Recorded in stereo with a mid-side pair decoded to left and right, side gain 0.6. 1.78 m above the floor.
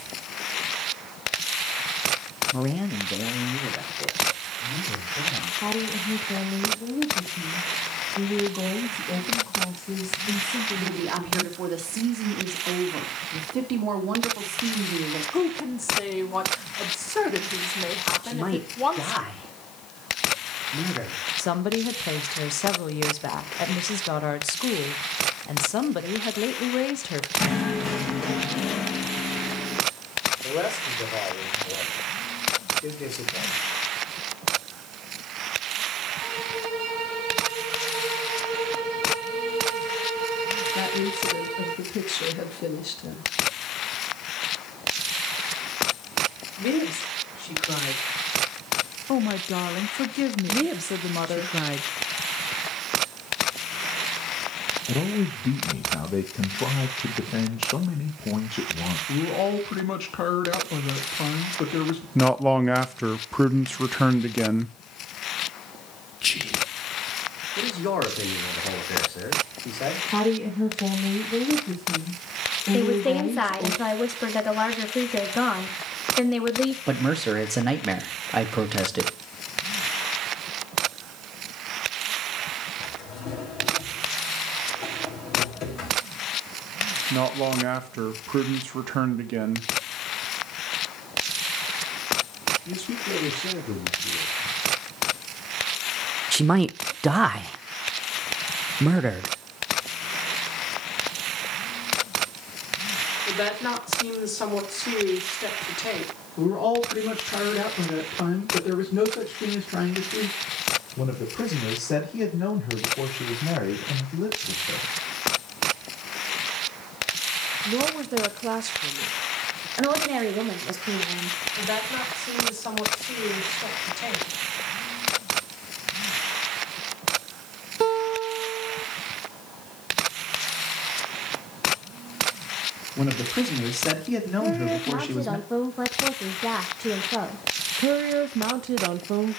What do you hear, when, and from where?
2.5 s a man speaking: 10° left, 0.6 m; by 5.5 s 25° left, 5 m
5.6 s a woman speaking: 25° left, 2.5 m
10.7 s a woman speaking: 60° right, 2.5 m
15.3 s a woman speaking: 25° left, 2 m
18.2 s a man speaking: 25° left, 2.5 m
21.4 s a woman speaking: 65° left, 1.1 m
27.4 s knocking: 35° left, 1.9 m
30.4 s a man speaking: 40° left, 4.5 m
36.2 s a violin: 70° right, 2 m
40.8 s a woman speaking: 70° left, 2 m
46.6 s a woman speaking: 70° left, 4.5 m
49.1 s a woman speaking: 70° left, 0.7 m
50.5 s a woman speaking: 5° right, 1.1 m
54.9 s a man speaking: 35° left, 1.0 m
59.1 s a man speaking: 60° left, 1.6 m
62.1 s a man speaking: straight ahead, 0.6 m
66.2 s whispering: 40° left, 1.0 m
67.6 s a man speaking: 55° left, 3 m
70.1 s a woman speaking: 20° left, 2.5 m
72.7 s a woman speaking: 25° left, 2 m
76.9 s a man speaking: 30° right, 1.6 m
82.8 s a drawer: 50° left, 4.5 m
87.1 s a man speaking: 65° right, 1.3 m
92.7 s a man speaking: 60° left, 3 m
96.3 s a man speaking: 15° right, 0.5 m
103.3 s a woman speaking: 35° left, 4.5 m
106.4 s a man speaking: 55° left, 3 m
111.0 s a man speaking: 50° left, 4.5 m
117.7 s a woman speaking: 45° right, 1.3 m
119.8 s a woman speaking: 50° right, 2.0 m
121.6 s a woman speaking: 60° left, 5.5 m
127.8 s a guitar: 55° right, 1.2 m
133.0 s a man speaking: 15° left, 3 m
134.4 s a woman speaking: 5° left, 1.4 m
137.8 s a woman speaking: 65° right, 0.7 m